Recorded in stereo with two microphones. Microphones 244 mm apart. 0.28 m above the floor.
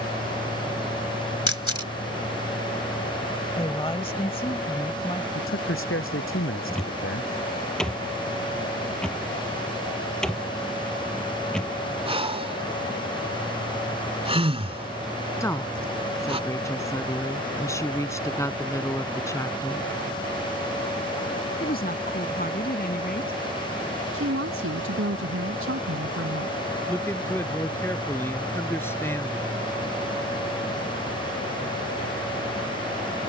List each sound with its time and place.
1.5 s a camera shutter: 60° left (ahead or behind)
3.6 s a woman speaking: 20° left (ahead or behind)
5.3 s a man speaking: 60° left (ahead or behind)
6.7 s a cupboard door: 5° left (ahead or behind)
12.1 s breathing: 25° right (ahead or behind)
15.4 s a woman speaking: 10° left (ahead or behind)
21.6 s a woman speaking: 40° left (ahead or behind)
24.1 s a woman speaking: 65° right (ahead or behind)
26.9 s a man speaking: 10° left (ahead or behind)